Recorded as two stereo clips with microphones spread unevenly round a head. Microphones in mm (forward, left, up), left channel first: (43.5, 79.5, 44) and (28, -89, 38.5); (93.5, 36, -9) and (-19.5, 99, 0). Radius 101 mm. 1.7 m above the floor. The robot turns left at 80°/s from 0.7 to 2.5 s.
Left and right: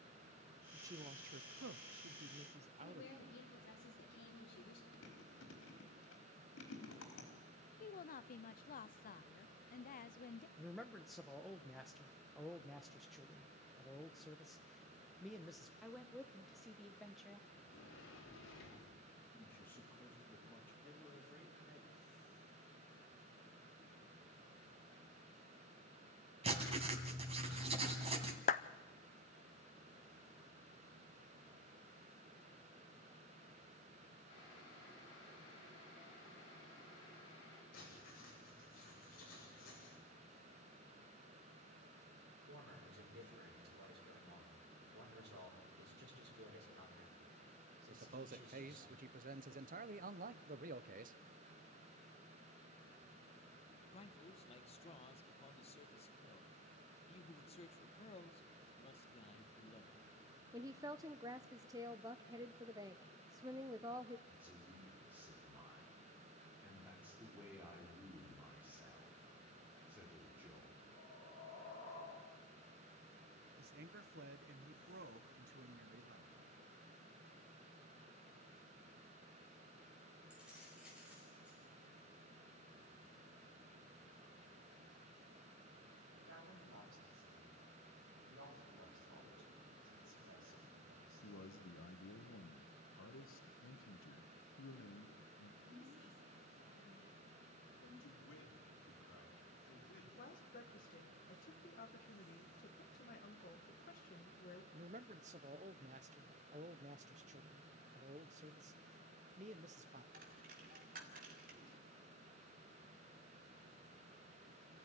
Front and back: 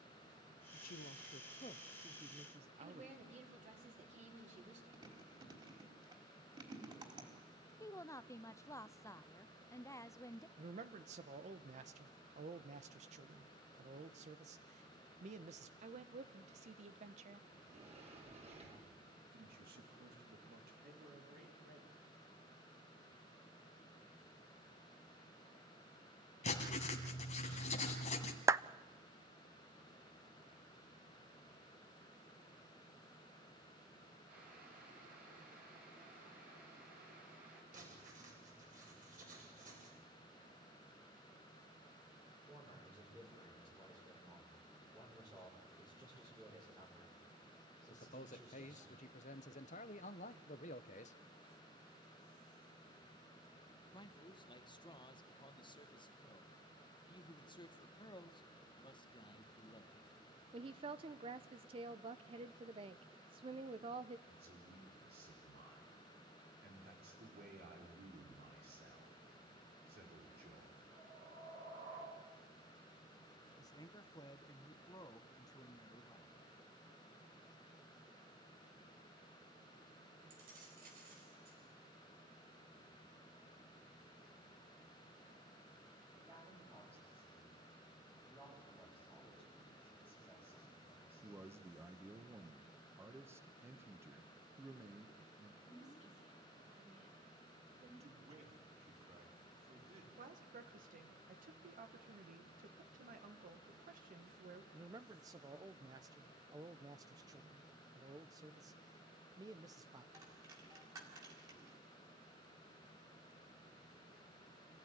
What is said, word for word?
She wants to cook. She misses out. Wearing beautiful dresses that came in Jewish. He will not be much loss, sire, and as when... In remembrance of our old master, our old master's children, of our old service, me and Missus I went with him to see the adventure. Future supported with much embroidery and... Warner is indifferent as to what's going on. One resolve is just as good as another. The supposed case which he presents is entirely unlike the real case. Rifles like straws upon the surface flow. He who would search for pearls must dive below. When he felt him grasp his tail, Buck headed for the bank, swimming with all his... It's a weakness of mine, and that's the way I rule myself, said old Joe. His anger fled, and he broke into a merry laugh. Was the ideal woman, artist and teacher, who remained Missus Going to win, he cried. Forbid. Whilst breakfasting, I took the opportunity to put to my uncle the question where... In remembrance of our old master, our old master's children, of our old service, me and Missus Pop.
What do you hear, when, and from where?
0.7 s a woman speaking: 15° right, 0.6 m; by 3.4 s 155° right, 0.6 m
2.8 s a woman speaking: 120° left, 4.5 m
4.9 s chewing: 95° left, 4.5 m
7.8 s a woman speaking: 40° left, 0.7 m
10.6 s a man speaking: 175° left, 1.0 m
15.8 s a woman speaking: 175° left, 0.8 m
17.5 s a sliding door: 110° left, 4 m
19.3 s a man speaking: 165° left, 2.5 m
20.8 s a man speaking: 175° left, 5 m
26.4 s writing: 50° right, 2 m
28.5 s a clap: 105° left, 0.6 m
34.3 s boiling: 150° left, 7 m
37.7 s writing: 130° left, 7.5 m
42.5 s a man speaking: 135° right, 6.5 m
47.9 s a man speaking: 60° right, 0.8 m
53.9 s a man speaking: 30° left, 1.6 m
60.5 s a woman speaking: 170° right, 0.7 m
64.3 s a man speaking: straight behind, 5 m
70.9 s a whoosh: 150° left, 7 m
73.6 s a man speaking: 95° right, 0.7 m
80.3 s keys jangling: straight behind, 5.5 m
86.2 s a woman speaking: 130° right, 8.5 m
91.2 s a man speaking: 80° left, 1.5 m
95.6 s a woman speaking: 120° left, 7.5 m
98.0 s a man speaking: 115° left, 5 m
100.2 s a woman speaking: 135° left, 2 m
104.7 s a man speaking: 150° right, 0.6 m
110.1 s a dropped coin: 145° right, 2.0 m